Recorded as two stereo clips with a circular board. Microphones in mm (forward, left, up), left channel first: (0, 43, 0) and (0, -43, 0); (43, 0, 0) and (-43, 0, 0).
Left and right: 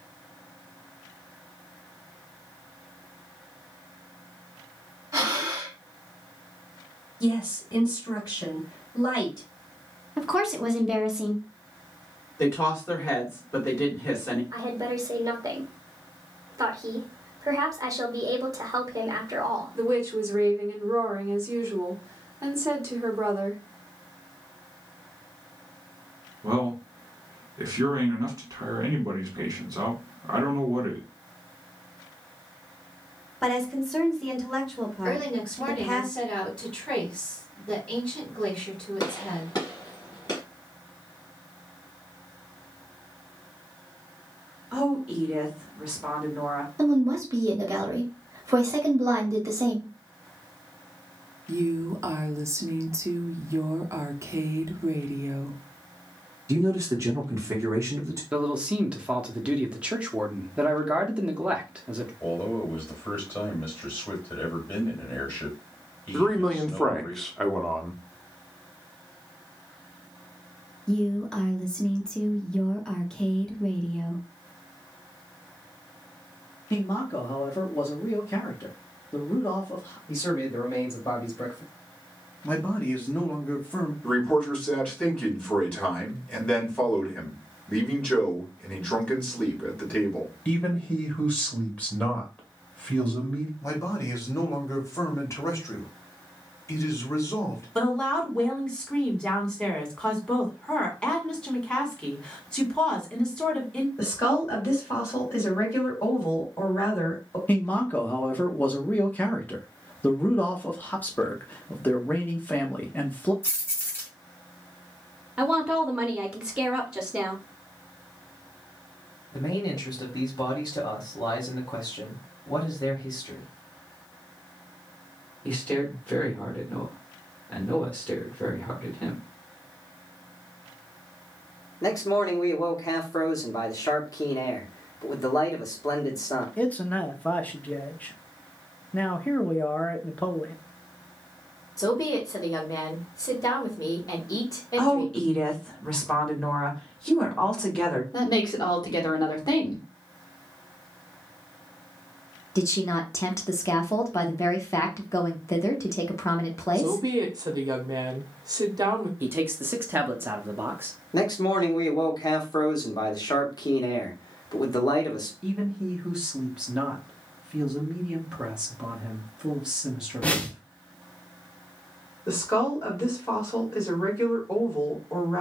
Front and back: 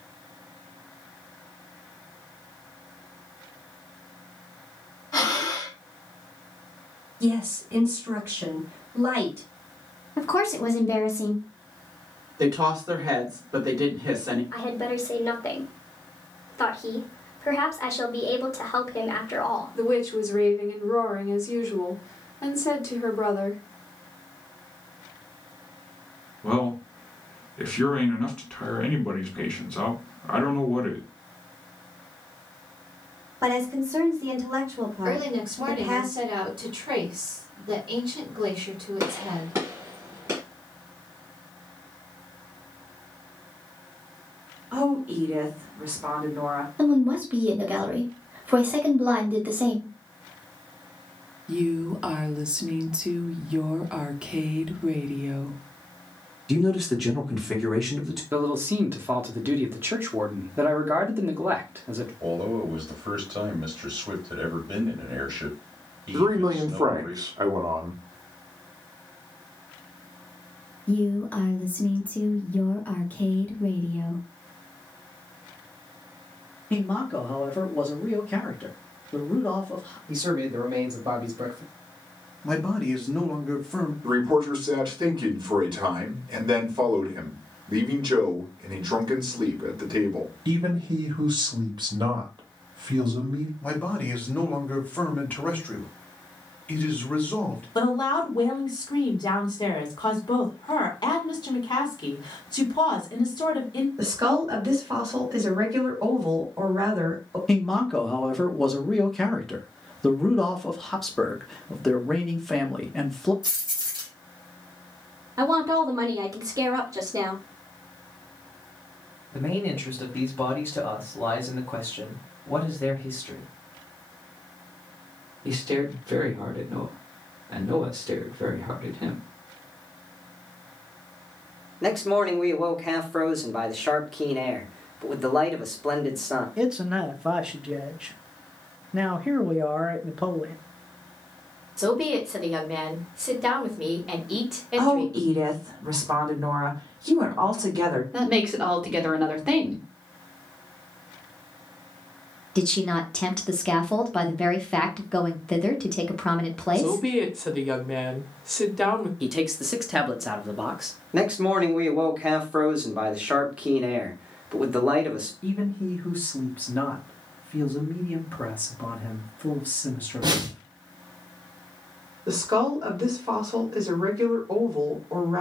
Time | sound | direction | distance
5.1 | breathing | 45° right | 1.7 m
7.2 | a woman speaking | 130° left | 3 m
10.2 | a woman speaking | 10° right | 0.8 m
12.4 | a woman speaking | 145° left | 2.5 m
14.5 | a woman speaking | 50° right | 1.3 m
19.8 | a woman speaking | 40° right | 1.4 m
26.4 | a man speaking | 70° right | 1.6 m
33.4 | a woman speaking | 175° left | 1.4 m
35.0 | a woman speaking | 170° left | 2.5 m
39.0 | a gunshot | 130° left | 2.5 m
44.7 | a woman speaking | 150° right | 1.2 m
46.8 | a woman speaking | 120° right | 1.0 m
51.5 | a woman speaking | 110° right | 0.7 m
56.5 | a man speaking | 90° right | 1.5 m
58.3 | a man speaking | 150° right | 0.8 m
62.2 | a man speaking | 155° left | 2.5 m
66.1 | a man speaking | 175° left | 0.8 m
70.9 | a woman speaking | 25° left | 0.6 m
76.7 | a man speaking | 65° left | 0.9 m
80.1 | a man speaking | 145° left | 2.5 m
82.4 | a man speaking | 80° left | 0.8 m
84.0 | a man speaking | 165° left | 2.5 m
90.5 | a man speaking | 160° left | 1.8 m
93.6 | a man speaking | 65° left | 1.3 m
97.8 | a woman speaking | 10° left | 1.8 m
104.0 | a woman speaking | 140° left | 2.5 m
107.5 | a man speaking | 85° left | 0.6 m
113.4 | keys jangling | 155° left | 1.8 m
115.4 | a woman speaking | 160° right | 0.9 m
119.3 | a man speaking | 65° left | 1.2 m
125.4 | a man speaking | 160° left | 1.6 m
131.8 | a man speaking | 90° left | 1.1 m
136.6 | a man speaking | 120° left | 0.6 m
141.8 | a woman speaking | 100° left | 1.4 m
144.8 | a woman speaking | 170° left | 1.6 m
148.1 | a woman speaking | 105° left | 1.4 m
152.6 | a woman speaking | 75° left | 0.7 m
156.8 | a woman speaking | 85° right | 0.9 m
159.2 | a man speaking | 100° right | 0.6 m
161.1 | a man speaking | 105° left | 1.0 m
165.4 | a man speaking | 25° right | 0.9 m
170.2 | a whoosh | 165° left | 0.6 m
172.3 | a woman speaking | 145° left | 2 m